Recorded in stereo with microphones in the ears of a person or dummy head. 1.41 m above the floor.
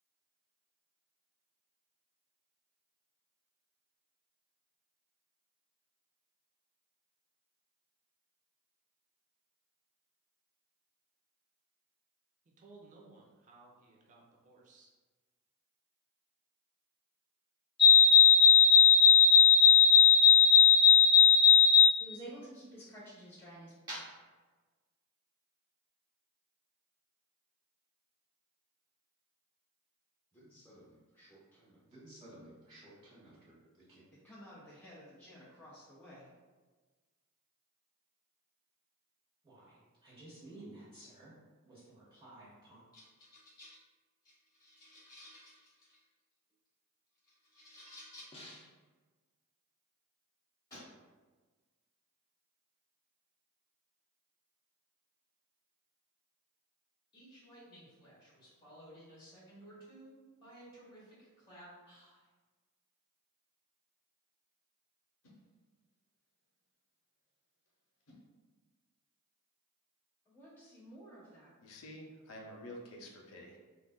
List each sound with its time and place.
12.4 s a man speaking: 35° right (ahead or behind), 0.5 m
17.8 s a fire alarm: 25° left (ahead or behind), 1.0 m
22.0 s a woman speaking: 10° left (ahead or behind), 1.7 m
23.9 s a clap: 25° right (ahead or behind), 1.1 m
30.3 s a man speaking: 5° left (ahead or behind), 0.6 m
31.9 s a man speaking: 30° right (ahead or behind), 1.7 m
34.1 s a man speaking: 15° left (ahead or behind), 0.5 m
39.4 s a woman speaking: 15° right (ahead or behind), 1.2 m
42.9 s a rattle: 20° left (ahead or behind), 1.9 m
48.3 s a snare drum: 30° left (ahead or behind), 0.5 m
50.7 s a pop: 20° left (ahead or behind), 1.9 m
57.1 s a man speaking: 25° left (ahead or behind), 1.7 m
61.8 s whispering: 25° right (ahead or behind), 2.0 m
65.2 s a whoosh: 65° left (ahead or behind), 0.8 m
70.2 s a woman speaking: 10° left (ahead or behind), 1.7 m
71.6 s a man speaking: 75° left (ahead or behind), 0.6 m